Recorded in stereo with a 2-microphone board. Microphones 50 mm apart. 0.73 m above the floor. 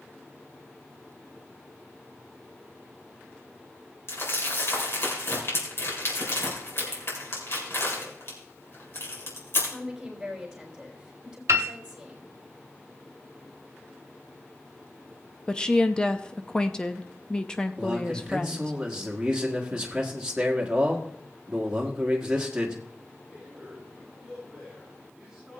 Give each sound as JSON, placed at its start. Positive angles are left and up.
{"t": 4.1, "sound": "crumpling", "side_deg": 60, "distance_m": 4.0}
{"t": 9.7, "sound": "a woman speaking", "side_deg": -5, "distance_m": 3.0}
{"t": 11.5, "sound": "a piano", "side_deg": -70, "distance_m": 0.9}
{"t": 15.5, "sound": "a woman speaking", "side_deg": 20, "distance_m": 0.6}
{"t": 17.8, "sound": "a man speaking", "side_deg": -15, "distance_m": 1.7}
{"t": 23.3, "sound": "a man speaking", "side_deg": -5, "distance_m": 6.0}